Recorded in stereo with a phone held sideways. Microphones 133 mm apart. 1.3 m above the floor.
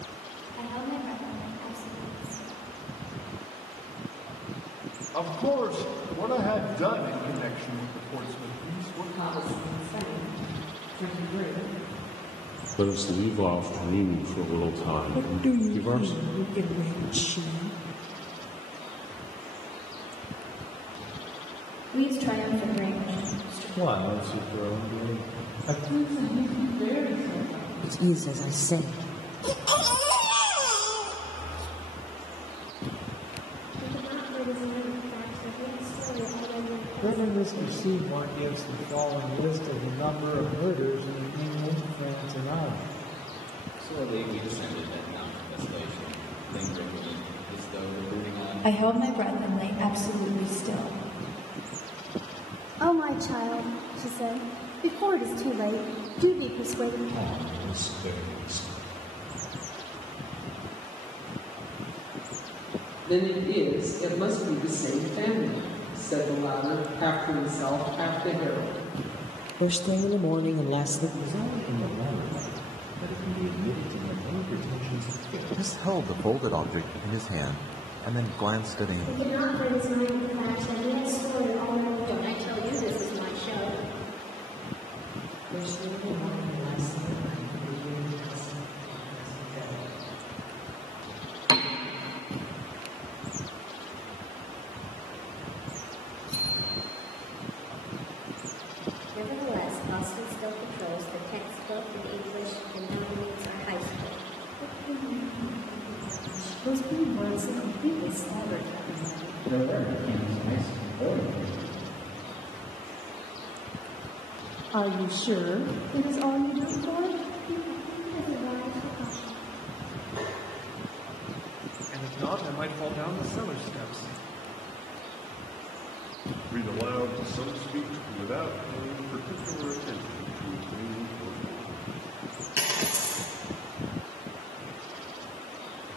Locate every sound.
0.6 s a woman speaking: 75° left (ahead or behind), 3 m
5.1 s a man speaking: 35° left (ahead or behind), 1.7 m
9.1 s a woman speaking: 75° left (ahead or behind), 2 m
12.8 s a man speaking: 40° left (ahead or behind), 0.7 m
15.2 s a woman speaking: 55° left (ahead or behind), 0.9 m
21.9 s a woman speaking: 45° left (ahead or behind), 3 m
23.8 s a man speaking: 40° left (ahead or behind), 0.9 m
25.9 s a woman speaking: 35° left (ahead or behind), 3 m
27.8 s a woman speaking: 25° left (ahead or behind), 0.7 m
29.4 s a baby crying: 35° left (ahead or behind), 0.8 m
33.8 s a woman speaking: 60° left (ahead or behind), 1.1 m
37.0 s a man speaking: 60° left (ahead or behind), 0.8 m
43.8 s a man speaking: 80° left, 2.5 m
48.6 s a woman speaking: 60° left (ahead or behind), 1.7 m
52.8 s a woman speaking: 25° right (ahead or behind), 1.0 m
57.1 s a man speaking: 75° right (ahead or behind), 1.7 m
63.1 s a woman speaking: 35° left (ahead or behind), 2 m
69.6 s a woman speaking: 50° left (ahead or behind), 0.8 m
71.2 s a man speaking: 75° right (ahead or behind), 1.2 m
75.6 s a man speaking: 25° right (ahead or behind), 0.5 m
79.1 s a woman speaking: 35° left (ahead or behind), 6.5 m
82.1 s a woman speaking: 80° left, 3 m
85.5 s a woman speaking: 10° right (ahead or behind), 5.5 m
91.5 s a piano: 25° right (ahead or behind), 1.0 m
96.3 s a bicycle bell: 50° left (ahead or behind), 5.5 m
99.1 s a woman speaking: 75° right (ahead or behind), 1.6 m
104.6 s a woman speaking: 70° left (ahead or behind), 3.5 m
106.6 s a woman speaking: 40° left (ahead or behind), 2.5 m
109.5 s a man speaking: 85° left, 2.5 m
114.7 s a woman speaking: 30° left (ahead or behind), 1.2 m
117.7 s a woman speaking: 80° left, 1.8 m
120.2 s tapping: 15° right (ahead or behind), 7.5 m
121.9 s a man speaking: 10° left (ahead or behind), 1.3 m
126.5 s a man speaking: 10° right (ahead or behind), 1.6 m
132.6 s a dropped coin: 15° right (ahead or behind), 3.5 m